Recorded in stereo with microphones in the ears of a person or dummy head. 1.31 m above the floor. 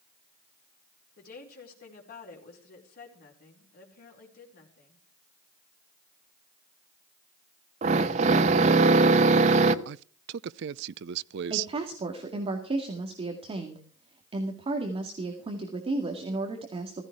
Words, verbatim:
The dangerous thing about it was that it said nothing and apparently did nothing. I took a fancy to this place. A passport for embarkation must be obtained, and the party must be acquainted with English in order to ask the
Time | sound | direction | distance
1.2 | a woman speaking | 55° left (ahead or behind) | 4.5 m
7.8 | a drill | 45° right (ahead or behind) | 1.0 m
9.8 | a man speaking | 70° right (ahead or behind) | 0.6 m
11.5 | a woman speaking | 30° right (ahead or behind) | 2 m